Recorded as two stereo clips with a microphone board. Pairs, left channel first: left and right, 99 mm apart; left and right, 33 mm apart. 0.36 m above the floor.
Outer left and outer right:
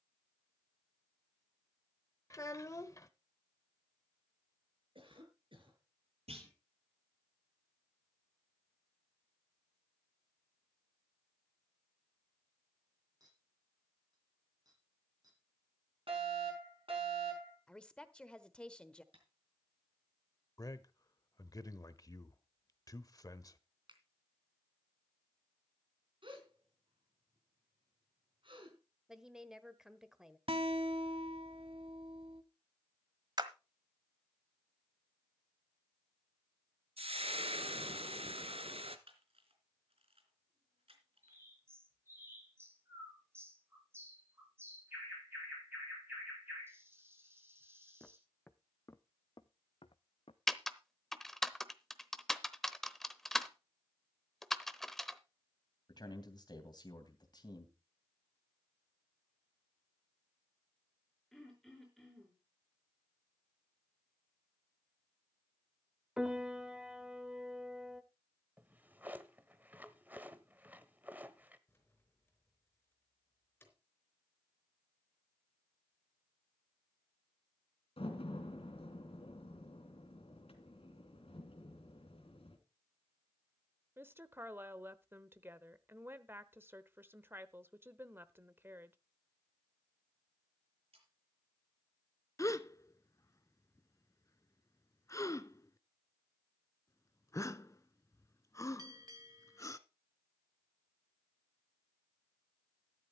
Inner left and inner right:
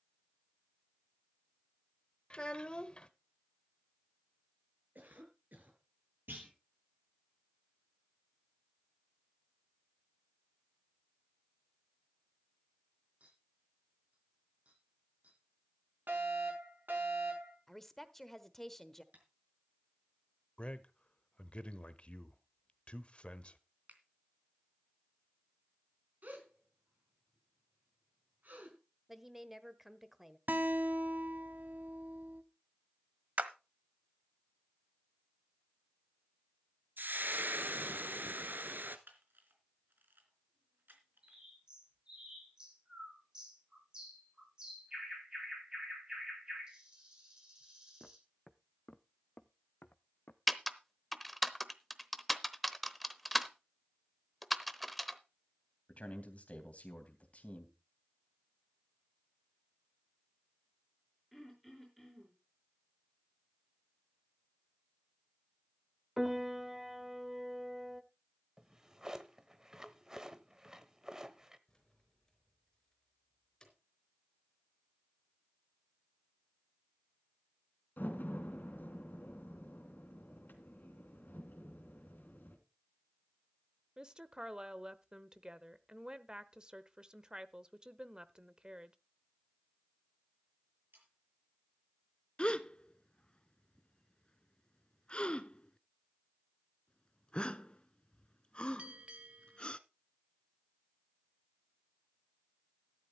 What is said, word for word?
Mommy. I respect your hesitation, Joe. Greg, I'm getting like you. Too fancy. But he may never come to claim it. Returning to the stables, he ordered the team. Mister Carlyle left them together and went back to search for some trifles which had been left in the carriage.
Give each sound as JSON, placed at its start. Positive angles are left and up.
{"t": 2.3, "sound": "a child speaking", "side_deg": 30, "distance_m": 0.6}
{"t": 5.0, "sound": "a cough", "side_deg": -60, "distance_m": 5.0}
{"t": 6.3, "sound": "a clunk", "side_deg": -80, "distance_m": 5.0}
{"t": 13.2, "sound": "a clink", "side_deg": -40, "distance_m": 9.0}
{"t": 16.1, "sound": "a fire alarm", "side_deg": -70, "distance_m": 6.0}
{"t": 17.7, "sound": "a woman speaking", "side_deg": 10, "distance_m": 1.0}
{"t": 19.1, "sound": "tapping", "side_deg": -65, "distance_m": 6.0}
{"t": 20.6, "sound": "a man speaking", "side_deg": 40, "distance_m": 1.0}
{"t": 23.9, "sound": "a finger snap", "side_deg": -55, "distance_m": 3.0}
{"t": 26.2, "sound": "a gasp", "side_deg": -60, "distance_m": 4.5}
{"t": 29.1, "sound": "a woman speaking", "side_deg": -5, "distance_m": 1.1}
{"t": 30.5, "sound": "a guitar", "side_deg": -70, "distance_m": 0.8}
{"t": 33.4, "sound": "a clap", "side_deg": -45, "distance_m": 1.3}
{"t": 37.0, "sound": "frying", "side_deg": -80, "distance_m": 1.2}
{"t": 39.1, "sound": "a camera shutter", "side_deg": -75, "distance_m": 3.5}
{"t": 41.2, "sound": "a bird", "side_deg": -25, "distance_m": 8.5}
{"t": 48.0, "sound": "footsteps", "side_deg": 10, "distance_m": 1.4}
{"t": 50.5, "sound": "typing on a keyboard", "side_deg": 5, "distance_m": 0.8}
{"t": 55.9, "sound": "a man speaking", "side_deg": 45, "distance_m": 2.5}
{"t": 61.3, "sound": "throat clearing", "side_deg": 0, "distance_m": 6.0}
{"t": 66.2, "sound": "a piano", "side_deg": -10, "distance_m": 1.0}
{"t": 68.6, "sound": "a drawer", "side_deg": -20, "distance_m": 1.0}
{"t": 71.7, "sound": "keys jangling", "side_deg": 20, "distance_m": 4.0}
{"t": 78.0, "sound": "a door slam", "side_deg": 75, "distance_m": 2.5}
{"t": 84.0, "sound": "a woman speaking", "side_deg": -25, "distance_m": 0.8}
{"t": 90.9, "sound": "sawing", "side_deg": -85, "distance_m": 6.5}
{"t": 92.4, "sound": "a gasp", "side_deg": 35, "distance_m": 0.7}
{"t": 98.8, "sound": "a bell", "side_deg": -40, "distance_m": 1.9}